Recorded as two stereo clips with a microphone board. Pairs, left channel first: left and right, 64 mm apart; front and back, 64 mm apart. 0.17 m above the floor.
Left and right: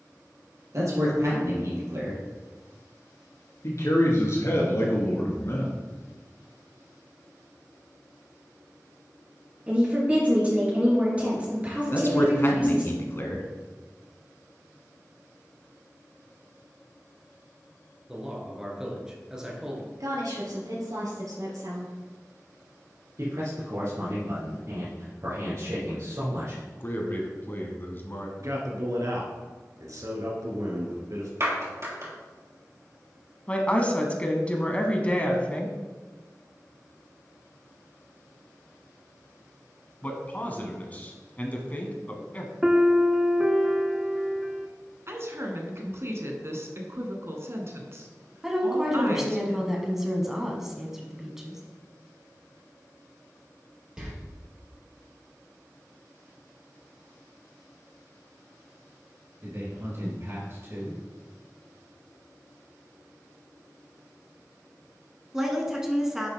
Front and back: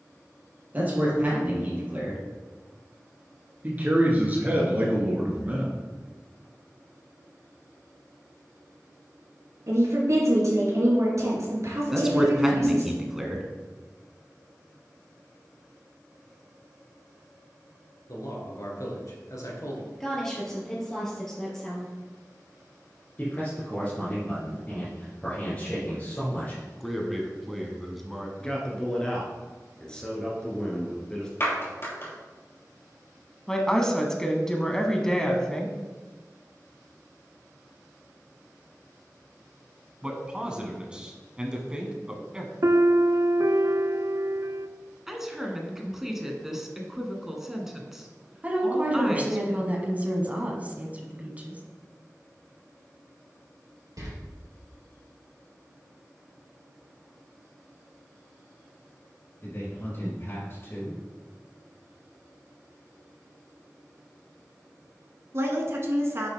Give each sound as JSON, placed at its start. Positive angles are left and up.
{"t": 0.7, "sound": "a man speaking", "azimuth_deg": -120, "distance_m": 4.0}
{"t": 3.6, "sound": "a man speaking", "azimuth_deg": 120, "distance_m": 2.5}
{"t": 9.7, "sound": "a woman speaking", "azimuth_deg": -155, "distance_m": 3.5}
{"t": 11.9, "sound": "a man speaking", "azimuth_deg": 100, "distance_m": 1.5}
{"t": 18.1, "sound": "a man speaking", "azimuth_deg": -10, "distance_m": 2.5}
{"t": 20.0, "sound": "a woman speaking", "azimuth_deg": -80, "distance_m": 3.0}
{"t": 23.2, "sound": "a man speaking", "azimuth_deg": -65, "distance_m": 2.5}
{"t": 26.8, "sound": "a man speaking", "azimuth_deg": 85, "distance_m": 1.4}
{"t": 28.4, "sound": "a man speaking", "azimuth_deg": -75, "distance_m": 2.0}
{"t": 31.4, "sound": "a clap", "azimuth_deg": -50, "distance_m": 3.5}
{"t": 33.5, "sound": "a woman speaking", "azimuth_deg": 65, "distance_m": 1.1}
{"t": 40.0, "sound": "a man speaking", "azimuth_deg": 120, "distance_m": 1.4}
{"t": 42.6, "sound": "a piano", "azimuth_deg": -165, "distance_m": 0.5}
{"t": 45.1, "sound": "a woman speaking", "azimuth_deg": -100, "distance_m": 1.6}
{"t": 48.4, "sound": "a woman speaking", "azimuth_deg": -165, "distance_m": 1.5}
{"t": 54.0, "sound": "a door slam", "azimuth_deg": -165, "distance_m": 3.0}
{"t": 59.4, "sound": "a man speaking", "azimuth_deg": -45, "distance_m": 3.5}
{"t": 65.3, "sound": "a woman speaking", "azimuth_deg": -170, "distance_m": 1.6}